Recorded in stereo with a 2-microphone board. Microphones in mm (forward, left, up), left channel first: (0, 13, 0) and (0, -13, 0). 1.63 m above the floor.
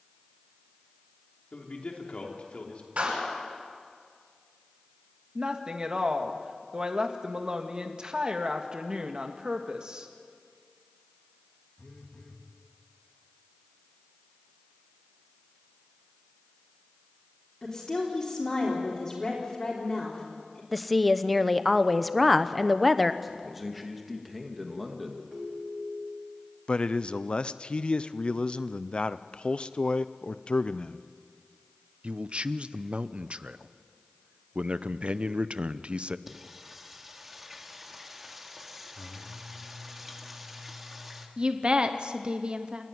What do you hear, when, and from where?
1.5 s a man speaking: 45° left (ahead or behind), 3 m
3.0 s a clap: 60° right (ahead or behind), 9.5 m
5.3 s a woman speaking: 35° right (ahead or behind), 1.9 m
11.8 s a phone buzzing: 20° left (ahead or behind), 2.5 m
17.6 s a woman speaking: 25° left (ahead or behind), 4 m
20.7 s a woman speaking: centre (ahead or behind), 0.9 m
23.2 s a man speaking: 5° right (ahead or behind), 2.5 m
25.3 s a ringtone: 10° right (ahead or behind), 4.5 m
26.7 s a man speaking: 40° left (ahead or behind), 0.6 m
32.0 s a man speaking: 50° right (ahead or behind), 0.6 m
36.3 s singing: 10° right (ahead or behind), 1.8 m
41.4 s a woman speaking: 40° right (ahead or behind), 0.9 m